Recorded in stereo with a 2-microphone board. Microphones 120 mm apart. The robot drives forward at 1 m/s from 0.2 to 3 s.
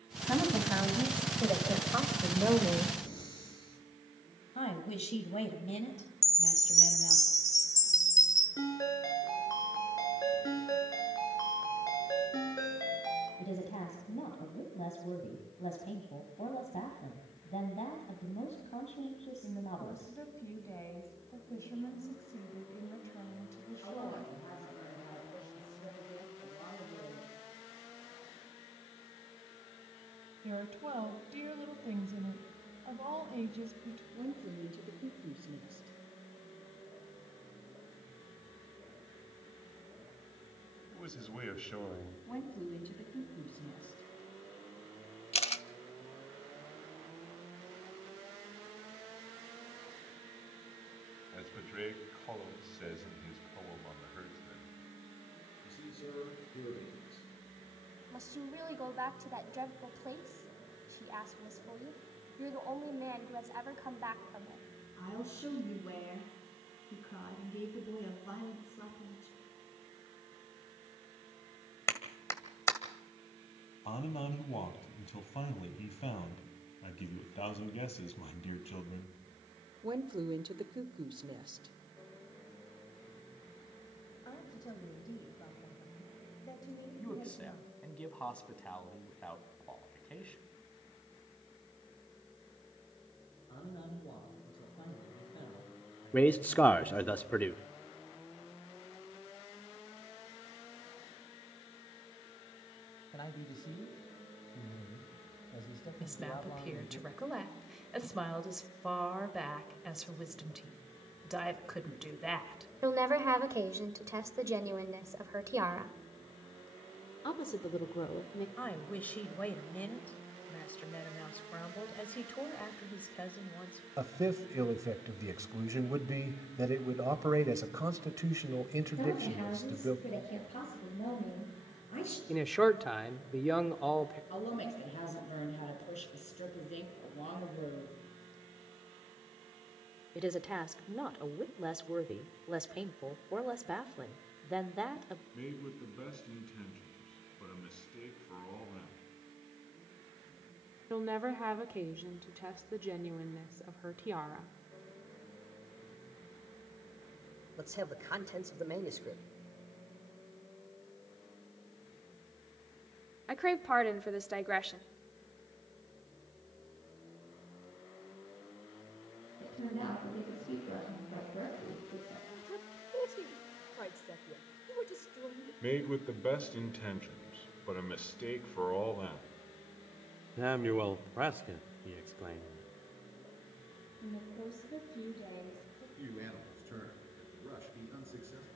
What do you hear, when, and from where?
0.2 s a woman speaking: 10° right (ahead or behind), 4 m; by 2.9 s 25° right (ahead or behind), 1.8 m
3.0 s breathing: 45° left (ahead or behind), 7.5 m
4.5 s a woman speaking: 70° left (ahead or behind), 3 m
6.2 s a chime: 30° left (ahead or behind), 3 m
8.6 s a ringtone: 30° left (ahead or behind), 4 m
13.4 s a woman speaking: 70° left (ahead or behind), 3.5 m
19.4 s a woman speaking: 25° left (ahead or behind), 3.5 m
23.8 s a woman speaking: 40° left (ahead or behind), 5.5 m
30.4 s a woman speaking: 60° right (ahead or behind), 3 m
34.1 s a woman speaking: 50° right (ahead or behind), 5 m
40.9 s a man speaking: 5° left (ahead or behind), 2.5 m
42.3 s a woman speaking: 10° left (ahead or behind), 4.5 m
45.3 s a camera shutter: 60° left (ahead or behind), 0.6 m
51.3 s a man speaking: 5° right (ahead or behind), 3.5 m
55.6 s a man speaking: 55° left (ahead or behind), 8 m
58.1 s a woman speaking: 25° right (ahead or behind), 2.5 m
65.0 s a woman speaking: 25° left (ahead or behind), 5 m
71.9 s a clap: 25° left (ahead or behind), 2 m
73.8 s a man speaking: 60° left (ahead or behind), 2.5 m
79.8 s a woman speaking: 40° right (ahead or behind), 1.2 m
84.2 s a woman speaking: 35° left (ahead or behind), 3 m
87.0 s a man speaking: 10° left (ahead or behind), 3 m
93.5 s a man speaking: 40° left (ahead or behind), 8 m
96.1 s a man speaking: 15° left (ahead or behind), 0.7 m
103.1 s a man speaking: 35° left (ahead or behind), 2 m
106.0 s a woman speaking: 5° right (ahead or behind), 1.9 m
112.8 s a woman speaking: 25° right (ahead or behind), 1.7 m
117.2 s a woman speaking: 45° left (ahead or behind), 1.1 m
118.6 s a woman speaking: 15° left (ahead or behind), 1.8 m
124.0 s a man speaking: 25° right (ahead or behind), 2 m
129.0 s a woman speaking: 70° left (ahead or behind), 9 m
132.3 s a man speaking: centre (ahead or behind), 0.9 m
134.3 s a woman speaking: 75° left (ahead or behind), 5.5 m
140.2 s a woman speaking: 5° right (ahead or behind), 1.2 m
145.3 s a man speaking: 5° left (ahead or behind), 3.5 m
150.9 s a woman speaking: 20° right (ahead or behind), 1.0 m
157.6 s a man speaking: 25° right (ahead or behind), 1.6 m
163.3 s a woman speaking: 5° right (ahead or behind), 0.7 m
169.4 s a woman speaking: 65° left (ahead or behind), 7.5 m
172.3 s a woman speaking: 25° left (ahead or behind), 1.7 m
175.6 s a man speaking: 10° left (ahead or behind), 1.8 m
180.4 s a man speaking: 15° right (ahead or behind), 0.8 m
184.0 s a woman speaking: 40° left (ahead or behind), 7.5 m
186.0 s a man speaking: 20° right (ahead or behind), 8 m